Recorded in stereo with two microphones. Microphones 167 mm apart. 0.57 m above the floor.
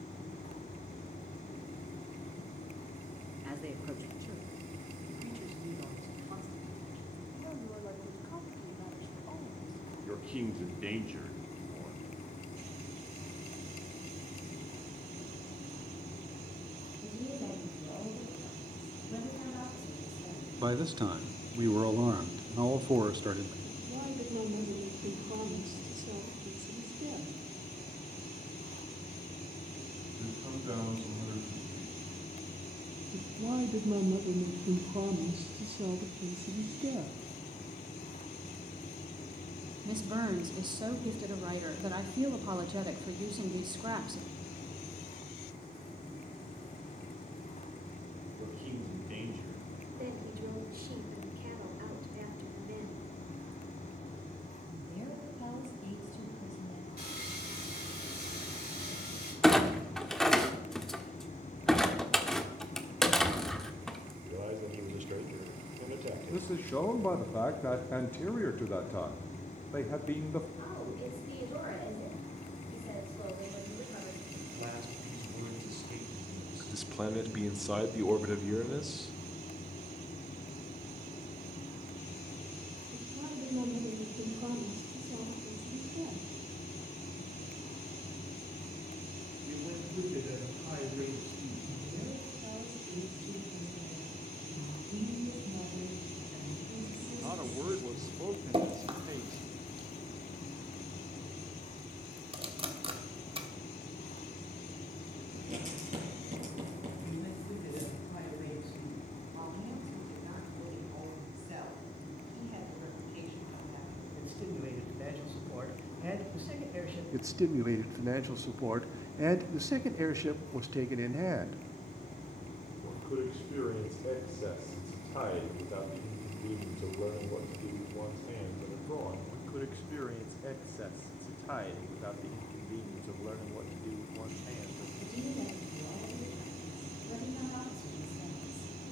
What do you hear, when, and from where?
3.4 s a man speaking: 5° right (ahead or behind), 1.4 m; by 7.2 s 45° right (ahead or behind), 2.5 m
7.3 s a woman speaking: 25° left (ahead or behind), 1.3 m
10.1 s a man speaking: 5° right (ahead or behind), 1.2 m
17.0 s a woman speaking: 20° left (ahead or behind), 8.5 m
20.6 s a man speaking: 25° right (ahead or behind), 0.6 m
23.6 s a woman speaking: 50° right (ahead or behind), 1.8 m
30.2 s a man speaking: 25° right (ahead or behind), 3 m
33.1 s a woman speaking: 35° right (ahead or behind), 0.9 m
39.9 s a woman speaking: 25° right (ahead or behind), 1.2 m
48.4 s a man speaking: 50° right (ahead or behind), 3 m
50.0 s a woman speaking: 60° right (ahead or behind), 2.5 m
54.7 s a woman speaking: 45° left (ahead or behind), 3.5 m
57.0 s sawing: 65° left (ahead or behind), 6 m
59.4 s a clunk: 5° left (ahead or behind), 1.4 m
64.2 s a man speaking: 45° right (ahead or behind), 1.7 m
66.3 s a man speaking: 10° left (ahead or behind), 0.8 m
70.6 s a woman speaking: 35° left (ahead or behind), 7.5 m
74.3 s a man speaking: 70° right (ahead or behind), 3 m
76.6 s a man speaking: centre (ahead or behind), 1.1 m
82.9 s a woman speaking: 35° right (ahead or behind), 1.9 m
89.4 s a man speaking: 15° right (ahead or behind), 7.5 m
91.6 s a woman speaking: 55° right (ahead or behind), 6 m
97.2 s a man speaking: 20° right (ahead or behind), 1.0 m
98.5 s dripping: 30° right (ahead or behind), 1.6 m
105.3 s writing: 45° right (ahead or behind), 5 m
107.0 s a man speaking: 75° left (ahead or behind), 5 m
109.3 s a woman speaking: 45° right (ahead or behind), 4.5 m
114.2 s a man speaking: 10° right (ahead or behind), 2 m
117.1 s a man speaking: 20° right (ahead or behind), 0.7 m
122.8 s a man speaking: 40° left (ahead or behind), 1.7 m
129.3 s a man speaking: 10° left (ahead or behind), 0.8 m
135.0 s a woman speaking: 50° left (ahead or behind), 8.5 m